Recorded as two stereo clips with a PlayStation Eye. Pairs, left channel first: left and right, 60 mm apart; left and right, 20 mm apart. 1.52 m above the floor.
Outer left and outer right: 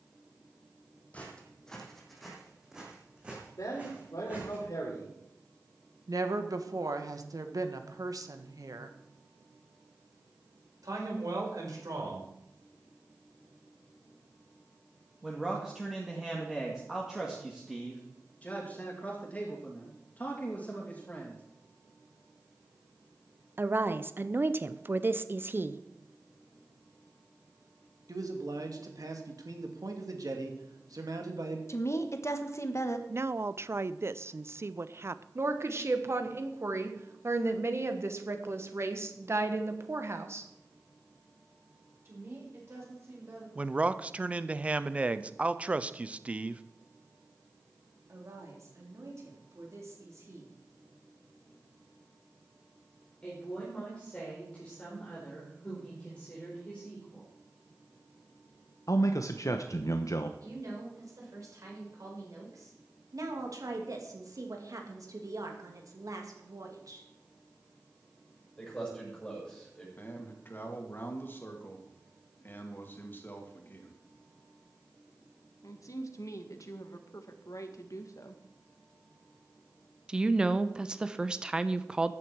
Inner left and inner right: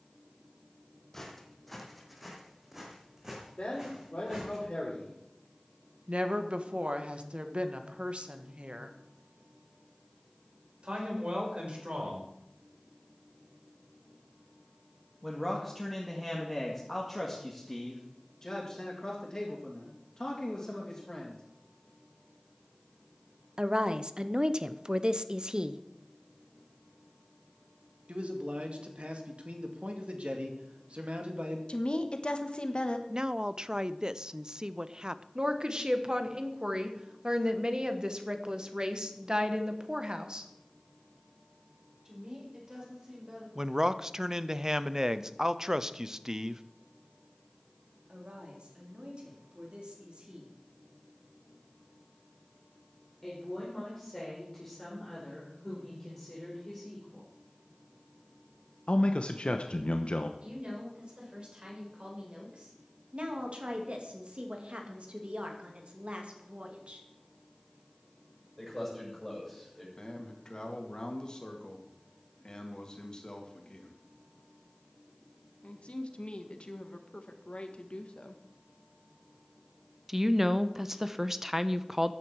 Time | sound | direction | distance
1.1 | footsteps | 25° left (ahead or behind) | 3 m
3.6 | a man speaking | 70° left (ahead or behind) | 4 m
6.1 | a woman speaking | 75° right (ahead or behind) | 1.5 m
10.8 | a man speaking | 75° right (ahead or behind) | 5 m
15.2 | a man speaking | 10° right (ahead or behind) | 2.0 m
18.4 | a man speaking | 25° left (ahead or behind) | 2.5 m
23.6 | a woman speaking | 35° right (ahead or behind) | 0.8 m
28.1 | a man speaking | 80° right | 2.5 m
31.7 | a woman speaking | 50° left (ahead or behind) | 1.3 m
33.1 | a woman speaking | 45° right (ahead or behind) | 0.6 m
35.4 | a woman speaking | 45° right (ahead or behind) | 1.5 m
42.0 | a woman speaking | 45° right (ahead or behind) | 6 m
43.5 | a man speaking | 20° right (ahead or behind) | 0.7 m
48.1 | a woman speaking | 55° right (ahead or behind) | 4 m
53.2 | a woman speaking | 20° left (ahead or behind) | 4.5 m
58.9 | a man speaking | 65° left (ahead or behind) | 0.9 m
60.4 | a woman speaking | 70° right (ahead or behind) | 6.5 m
63.1 | a woman speaking | 70° right (ahead or behind) | 3 m
68.6 | a man speaking | 15° left (ahead or behind) | 7 m
70.0 | a man speaking | 35° left (ahead or behind) | 2.5 m
75.6 | a woman speaking | 60° left (ahead or behind) | 1.7 m
80.1 | a woman speaking | 15° right (ahead or behind) | 0.7 m